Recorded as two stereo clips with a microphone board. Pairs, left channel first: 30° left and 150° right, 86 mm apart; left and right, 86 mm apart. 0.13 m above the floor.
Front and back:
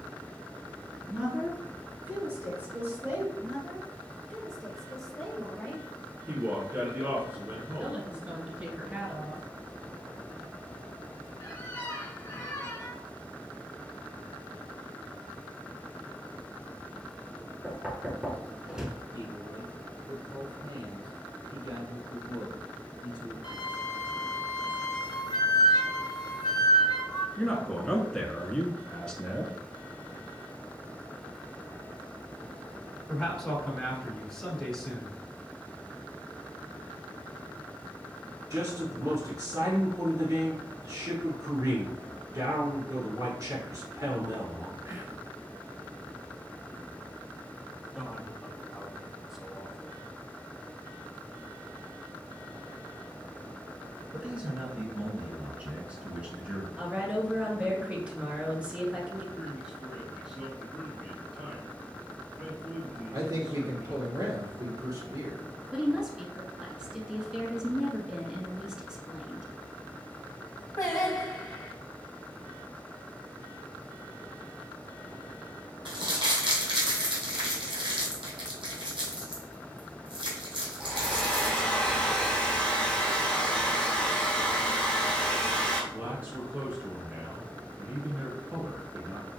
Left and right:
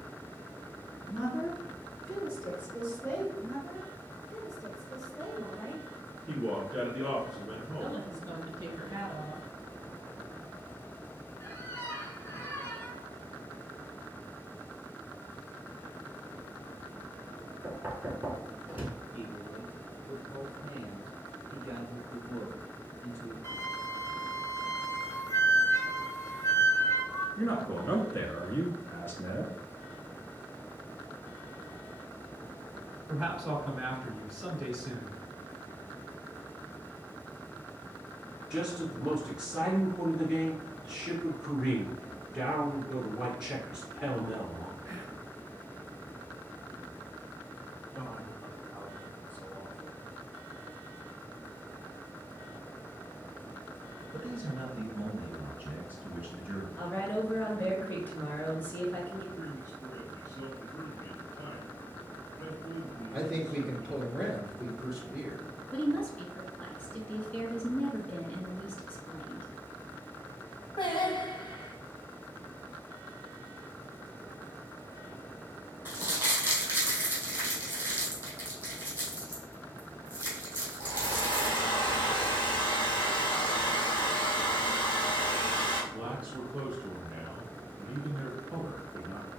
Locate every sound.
1.0 s a woman speaking: 150° left, 1.9 m; by 3.3 s 155° left, 3 m
3.4 s a woman speaking: 110° left, 1.8 m
6.3 s a man speaking: 165° right, 1.4 m
7.8 s a woman speaking: 95° right, 1.2 m
11.4 s a squeak: 55° left, 1.0 m
17.6 s knocking: 85° right, 1.0 m
19.1 s a man speaking: 145° right, 1.9 m
23.4 s a flute: 40° left, 0.6 m
27.4 s a man speaking: 95° left, 1.1 m
33.1 s a man speaking: 30° right, 1.1 m
38.5 s a man speaking: 170° right, 2 m
44.9 s whispering: 120° right, 1.6 m
47.9 s a man speaking: 130° left, 1.2 m
54.1 s a man speaking: 100° right, 1.4 m
56.8 s a woman speaking: 145° left, 1.6 m
59.3 s a man speaking: 130° left, 2.0 m
63.1 s a man speaking: 175° right, 2.5 m
65.7 s a woman speaking: 140° left, 1.2 m
70.8 s singing: 75° left, 1.2 m
75.8 s crumpling: 150° right, 2 m
80.8 s a hair dryer: 105° left, 1.8 m
85.9 s a man speaking: 140° right, 1.5 m